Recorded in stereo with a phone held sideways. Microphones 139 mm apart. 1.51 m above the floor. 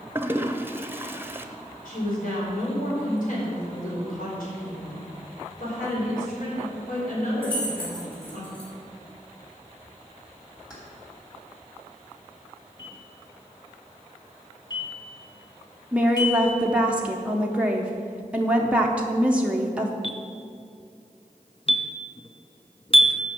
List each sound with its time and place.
0.1 s a toilet flushing: 15° right (ahead or behind), 0.6 m
1.9 s a woman speaking: 85° left, 4 m
7.4 s keys jangling: 40° left (ahead or behind), 4 m
10.7 s keys jangling: 30° left (ahead or behind), 3 m
12.8 s a bell: 30° left (ahead or behind), 2 m
15.9 s a woman speaking: 10° right (ahead or behind), 0.7 m
20.0 s a bell: 40° left (ahead or behind), 0.5 m